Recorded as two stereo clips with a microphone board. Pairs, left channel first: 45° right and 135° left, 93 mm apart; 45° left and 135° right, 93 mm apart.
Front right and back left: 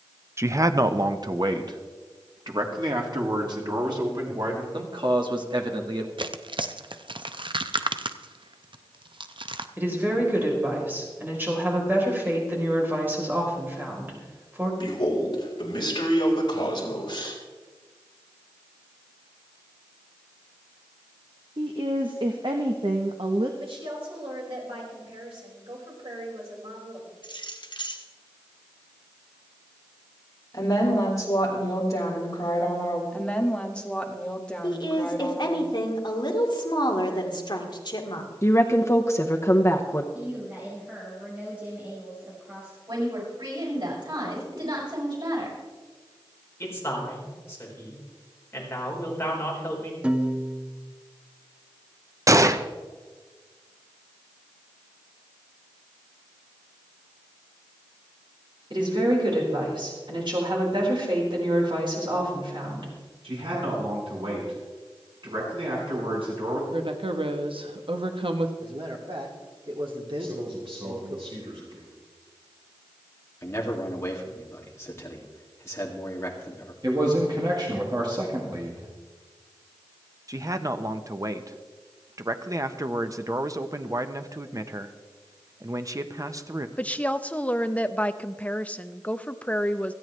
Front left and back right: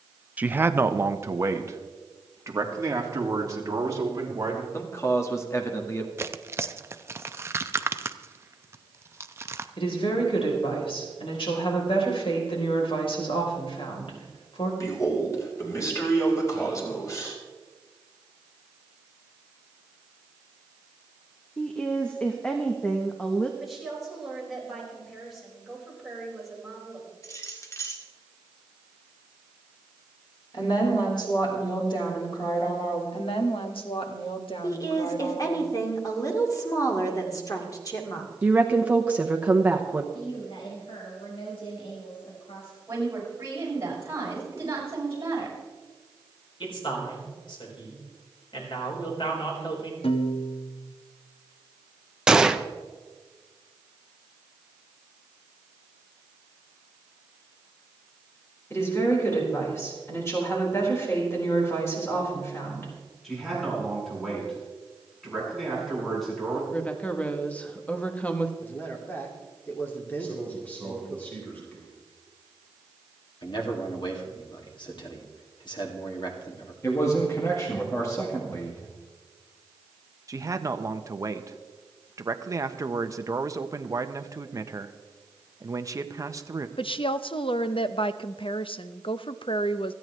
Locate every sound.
0.4 s a man speaking: 165° left, 0.5 m; by 4.6 s 170° left, 3 m
4.7 s a man speaking: 105° left, 1.6 m
6.2 s tearing paper: 165° left, 0.5 m
9.8 s a woman speaking: 65° left, 3.5 m
14.8 s a man speaking: 10° right, 4 m
21.6 s a woman speaking: 120° left, 1.0 m
23.6 s a woman speaking: 140° left, 5 m
27.2 s keys jangling: 15° right, 1.4 m
30.5 s a woman speaking: 10° left, 4 m
33.1 s a woman speaking: 35° left, 1.7 m
34.6 s a woman speaking: 5° right, 2 m
38.4 s a woman speaking: 75° right, 0.8 m
40.1 s a woman speaking: 65° left, 4.5 m
42.9 s a woman speaking: 165° left, 7 m
46.6 s a man speaking: 15° left, 4 m
50.0 s a piano: 60° left, 0.8 m
52.3 s a gunshot: 145° left, 0.6 m
58.7 s a woman speaking: 105° left, 4 m
63.2 s a man speaking: 135° left, 8 m
66.7 s a woman speaking: 120° left, 1.0 m
68.6 s a man speaking: 115° left, 2.5 m
70.2 s a man speaking: 120° left, 4 m
73.4 s a man speaking: 15° left, 2 m
76.8 s a man speaking: 100° left, 1.9 m
80.3 s a man speaking: straight behind, 0.8 m
86.8 s a woman speaking: 30° left, 0.6 m